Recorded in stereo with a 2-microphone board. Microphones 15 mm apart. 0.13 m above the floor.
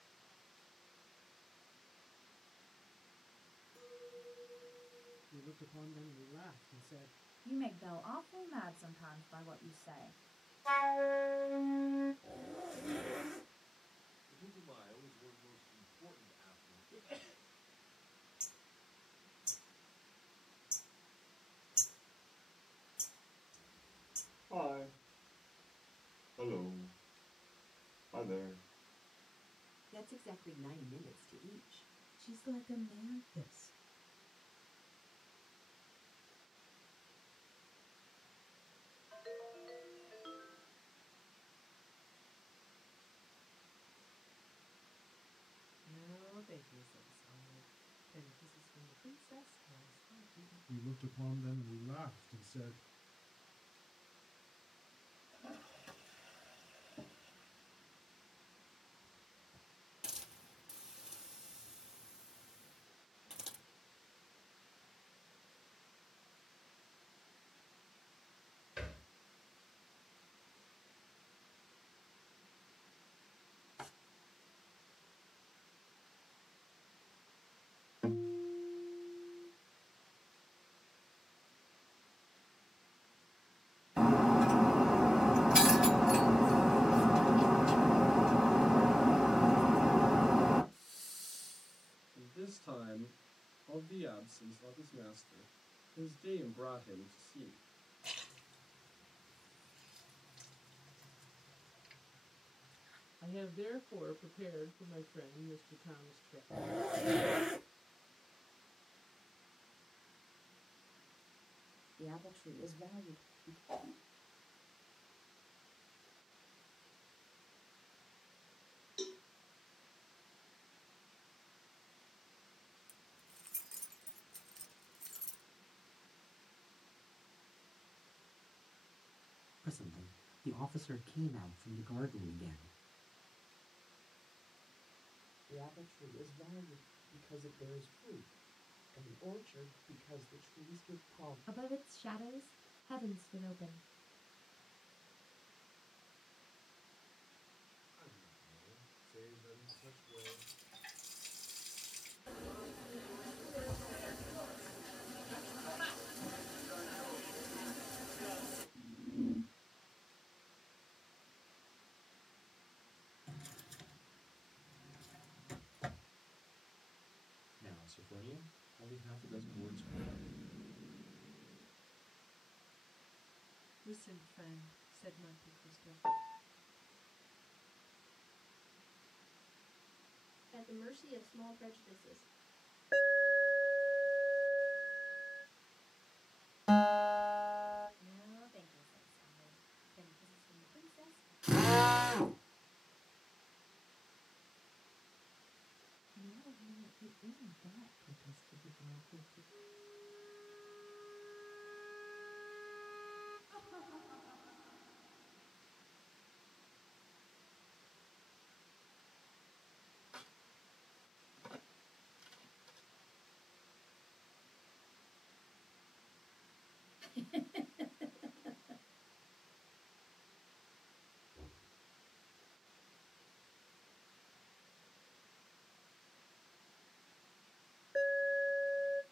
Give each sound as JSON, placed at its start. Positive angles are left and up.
{"t": 3.8, "sound": "a clink", "side_deg": -15, "distance_m": 1.8}
{"t": 5.3, "sound": "a man speaking", "side_deg": -5, "distance_m": 1.8}
{"t": 7.5, "sound": "a woman speaking", "side_deg": -25, "distance_m": 1.4}
{"t": 10.7, "sound": "a flute", "side_deg": 30, "distance_m": 0.6}
{"t": 12.2, "sound": "a zipper", "side_deg": -35, "distance_m": 1.3}
{"t": 14.3, "sound": "a man speaking", "side_deg": -35, "distance_m": 2.0}
{"t": 16.9, "sound": "a sneeze", "side_deg": -35, "distance_m": 1.6}
{"t": 18.4, "sound": "hammering", "side_deg": -75, "distance_m": 1.0}
{"t": 23.5, "sound": "laughter", "side_deg": -50, "distance_m": 1.7}
{"t": 29.9, "sound": "a woman speaking", "side_deg": -30, "distance_m": 1.5}
{"t": 32.2, "sound": "a woman speaking", "side_deg": 30, "distance_m": 1.5}
{"t": 39.1, "sound": "a ringtone", "side_deg": -10, "distance_m": 0.8}
{"t": 45.9, "sound": "a woman speaking", "side_deg": 10, "distance_m": 1.5}
{"t": 50.7, "sound": "a man speaking", "side_deg": -5, "distance_m": 1.8}
{"t": 55.3, "sound": "a toilet flushing", "side_deg": -40, "distance_m": 2.0}
{"t": 60.0, "sound": "a hiss", "side_deg": -45, "distance_m": 1.2}
{"t": 68.8, "sound": "a thud", "side_deg": -35, "distance_m": 1.6}
{"t": 73.8, "sound": "a drawer", "side_deg": -55, "distance_m": 1.8}
{"t": 78.0, "sound": "a guitar", "side_deg": -40, "distance_m": 0.5}
{"t": 84.0, "sound": "breaking glass", "side_deg": -55, "distance_m": 1.7}
{"t": 90.7, "sound": "a hiss", "side_deg": -5, "distance_m": 1.5}
{"t": 92.2, "sound": "a man speaking", "side_deg": -25, "distance_m": 1.6}
{"t": 98.0, "sound": "a splash", "side_deg": -50, "distance_m": 2.0}
{"t": 103.2, "sound": "a woman speaking", "side_deg": -10, "distance_m": 1.1}
{"t": 106.5, "sound": "a zipper", "side_deg": -45, "distance_m": 0.9}
{"t": 112.0, "sound": "a woman speaking", "side_deg": -25, "distance_m": 1.3}
{"t": 113.7, "sound": "a whoosh", "side_deg": -50, "distance_m": 1.9}
{"t": 119.0, "sound": "a cowbell", "side_deg": 15, "distance_m": 0.8}
{"t": 122.9, "sound": "keys jangling", "side_deg": 15, "distance_m": 0.8}
{"t": 129.6, "sound": "a man speaking", "side_deg": -20, "distance_m": 1.1}
{"t": 135.5, "sound": "a woman speaking", "side_deg": -30, "distance_m": 2.0}
{"t": 141.5, "sound": "a woman speaking", "side_deg": 10, "distance_m": 1.4}
{"t": 147.9, "sound": "a man speaking", "side_deg": -5, "distance_m": 1.6}
{"t": 149.7, "sound": "a running tap", "side_deg": -5, "distance_m": 1.4}
{"t": 152.3, "sound": "frying", "side_deg": 10, "distance_m": 1.1}
{"t": 158.8, "sound": "a whoosh", "side_deg": -5, "distance_m": 0.7}
{"t": 163.3, "sound": "a drawer", "side_deg": -30, "distance_m": 0.8}
{"t": 167.6, "sound": "a man speaking", "side_deg": -10, "distance_m": 1.2}
{"t": 169.2, "sound": "a whoosh", "side_deg": 0, "distance_m": 2.0}
{"t": 173.8, "sound": "a woman speaking", "side_deg": 25, "distance_m": 1.2}
{"t": 176.0, "sound": "a piano", "side_deg": -65, "distance_m": 1.0}
{"t": 180.5, "sound": "a woman speaking", "side_deg": -35, "distance_m": 2.0}
{"t": 182.9, "sound": "an alarm", "side_deg": -30, "distance_m": 0.9}
{"t": 186.7, "sound": "a guitar", "side_deg": -30, "distance_m": 0.8}
{"t": 188.0, "sound": "a woman speaking", "side_deg": -40, "distance_m": 2.0}
{"t": 191.4, "sound": "a drill", "side_deg": -35, "distance_m": 0.8}
{"t": 196.2, "sound": "a woman speaking", "side_deg": -40, "distance_m": 2.5}
{"t": 199.5, "sound": "a flute", "side_deg": 10, "distance_m": 0.7}
{"t": 203.5, "sound": "laughter", "side_deg": -25, "distance_m": 1.1}
{"t": 210.1, "sound": "a crack", "side_deg": -80, "distance_m": 1.0}
{"t": 217.0, "sound": "a giggle", "side_deg": -50, "distance_m": 1.9}
{"t": 221.3, "sound": "knocking", "side_deg": -35, "distance_m": 1.6}
{"t": 227.9, "sound": "an alarm", "side_deg": -15, "distance_m": 1.3}